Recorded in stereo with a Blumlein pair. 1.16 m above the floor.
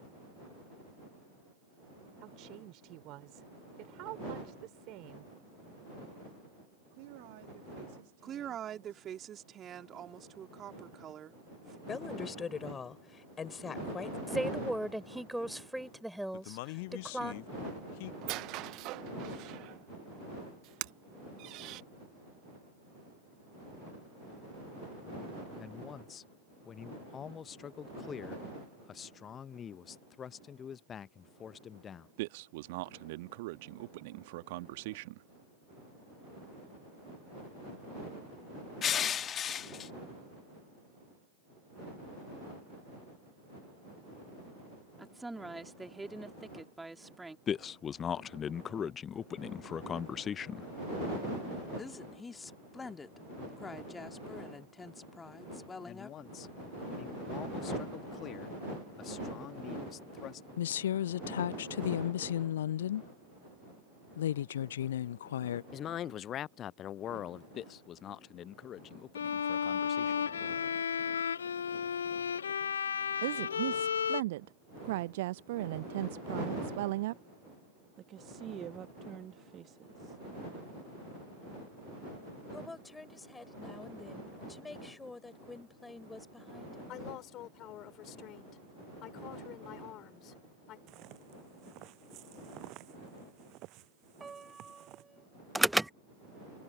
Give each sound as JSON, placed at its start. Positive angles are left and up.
{"t": 2.2, "sound": "a woman speaking", "azimuth_deg": -40}
{"t": 6.9, "sound": "a woman speaking", "azimuth_deg": -50}
{"t": 8.2, "sound": "a woman speaking", "azimuth_deg": -25}
{"t": 11.9, "sound": "a woman speaking", "azimuth_deg": 20}
{"t": 14.3, "sound": "a woman speaking", "azimuth_deg": 0}
{"t": 16.3, "sound": "a man speaking", "azimuth_deg": 50}
{"t": 18.2, "sound": "a squeak", "azimuth_deg": -40}
{"t": 20.8, "sound": "breaking glass", "azimuth_deg": -40}
{"t": 25.6, "sound": "a man speaking", "azimuth_deg": 25}
{"t": 32.2, "sound": "a man speaking", "azimuth_deg": -50}
{"t": 38.8, "sound": "crushing", "azimuth_deg": 25}
{"t": 45.0, "sound": "a woman speaking", "azimuth_deg": -5}
{"t": 47.5, "sound": "a man speaking", "azimuth_deg": 25}
{"t": 51.8, "sound": "a woman speaking", "azimuth_deg": 15}
{"t": 55.9, "sound": "a man speaking", "azimuth_deg": 30}
{"t": 60.6, "sound": "a woman speaking", "azimuth_deg": 60}
{"t": 65.7, "sound": "a man speaking", "azimuth_deg": 30}
{"t": 67.5, "sound": "a man speaking", "azimuth_deg": 30}
{"t": 69.2, "sound": "a violin", "azimuth_deg": 65}
{"t": 73.2, "sound": "a woman speaking", "azimuth_deg": -55}
{"t": 78.0, "sound": "a woman speaking", "azimuth_deg": -25}
{"t": 82.5, "sound": "a woman speaking", "azimuth_deg": 10}
{"t": 86.9, "sound": "a woman speaking", "azimuth_deg": 35}
{"t": 90.9, "sound": "footsteps", "azimuth_deg": -40}
{"t": 94.2, "sound": "a piano", "azimuth_deg": -15}
{"t": 95.5, "sound": "an alarm", "azimuth_deg": 0}